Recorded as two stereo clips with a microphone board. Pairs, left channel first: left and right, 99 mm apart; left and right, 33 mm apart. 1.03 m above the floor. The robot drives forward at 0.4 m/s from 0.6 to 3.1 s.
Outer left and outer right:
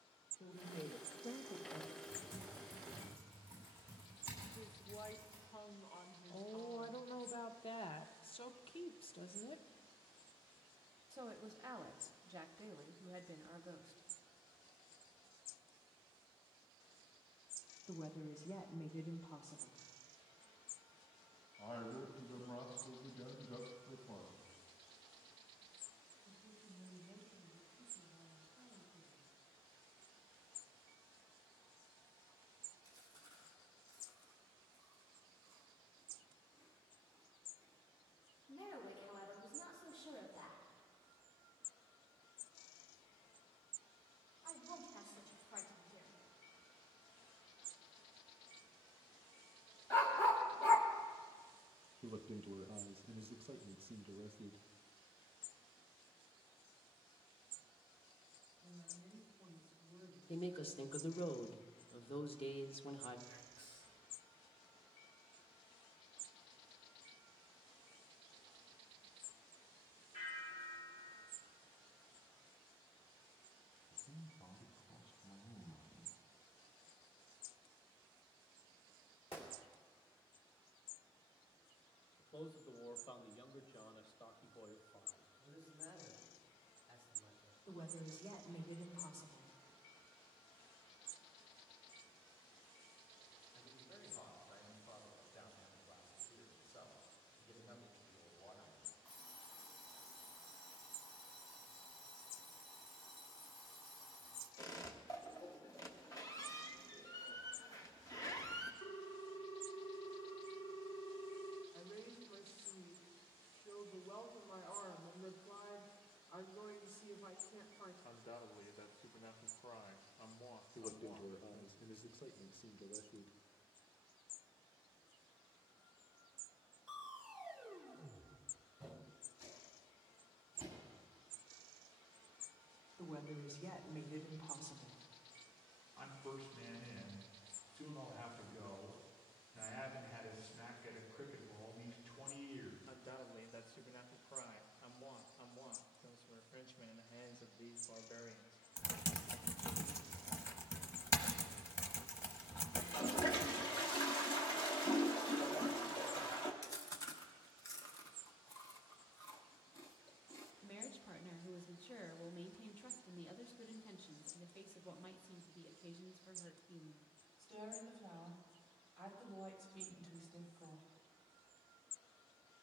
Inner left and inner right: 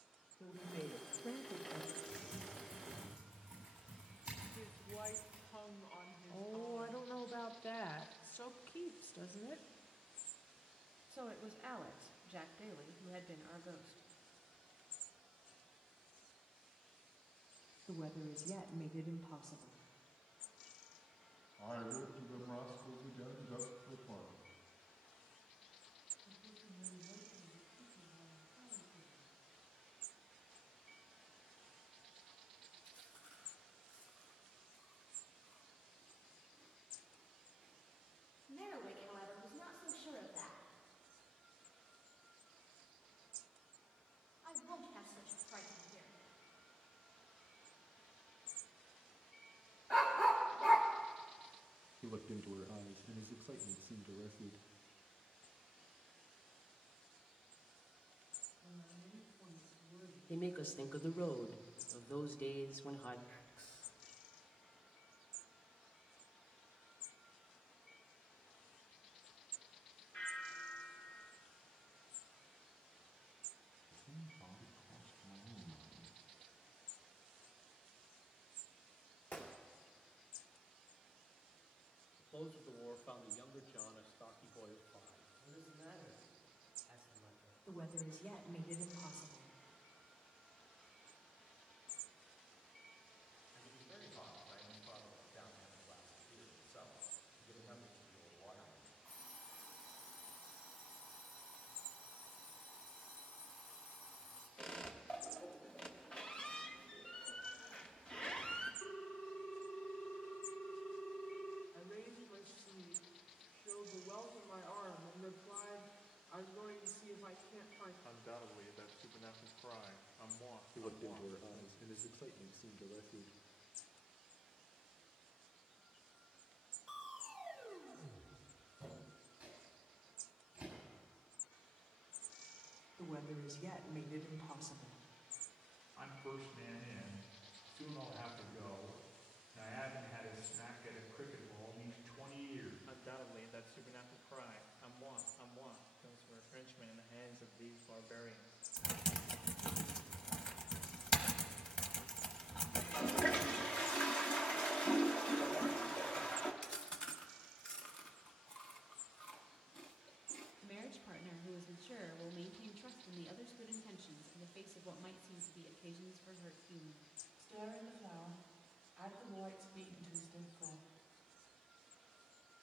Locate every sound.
0.4 s a woman speaking: 80° left, 0.9 m; by 1.9 s 60° left (ahead or behind), 1.1 m
2.0 s typing on a keyboard: 25° right (ahead or behind), 7 m
4.5 s a woman speaking: 40° left (ahead or behind), 0.8 m
6.3 s a woman speaking: 65° left (ahead or behind), 0.6 m
11.1 s a woman speaking: 35° right (ahead or behind), 0.8 m
17.9 s a woman speaking: 30° left (ahead or behind), 0.8 m
21.6 s a man speaking: 60° left (ahead or behind), 4 m
26.2 s a woman speaking: 10° right (ahead or behind), 5 m
32.9 s chewing: 40° left (ahead or behind), 6.5 m
38.5 s a woman speaking: 55° left (ahead or behind), 7 m
44.4 s a woman speaking: 50° left (ahead or behind), 4 m
49.9 s a dog barking: 25° left (ahead or behind), 2.5 m
52.0 s a man speaking: 70° right (ahead or behind), 0.7 m
58.6 s a woman speaking: 10° right (ahead or behind), 6 m
60.3 s a woman speaking: 70° left (ahead or behind), 0.9 m
63.3 s whispering: 65° left (ahead or behind), 3 m
70.1 s a bell: 85° left, 2.5 m
73.9 s a man speaking: 60° left (ahead or behind), 2 m
79.3 s a gunshot: 80° left, 2.5 m
82.2 s a man speaking: 50° left (ahead or behind), 1.0 m
85.4 s a man speaking: 20° right (ahead or behind), 5 m
87.7 s a woman speaking: 65° left (ahead or behind), 2.5 m
93.5 s a man speaking: 85° left, 5 m
99.0 s an alarm clock: 75° left (ahead or behind), 3 m
104.6 s a squeak: 35° left (ahead or behind), 0.9 m
108.8 s a ringtone: 50° left (ahead or behind), 0.8 m
111.7 s a woman speaking: 65° left (ahead or behind), 2 m
118.0 s a man speaking: 65° left (ahead or behind), 0.5 m
120.8 s a man speaking: 65° left (ahead or behind), 0.7 m
126.9 s crushing: 10° right (ahead or behind), 0.9 m
129.4 s a microwave: 30° right (ahead or behind), 7.5 m
133.0 s a woman speaking: 20° left (ahead or behind), 1.9 m
136.0 s a man speaking: 10° left (ahead or behind), 6 m
142.9 s a man speaking: 50° left (ahead or behind), 0.7 m
148.8 s typing on a keyboard: 25° left (ahead or behind), 0.8 m
152.7 s a toilet flushing: 55° left (ahead or behind), 1.3 m
156.6 s chewing: 35° left (ahead or behind), 1.0 m
160.6 s a woman speaking: 20° left (ahead or behind), 1.3 m
167.4 s a woman speaking: 5° left (ahead or behind), 4.5 m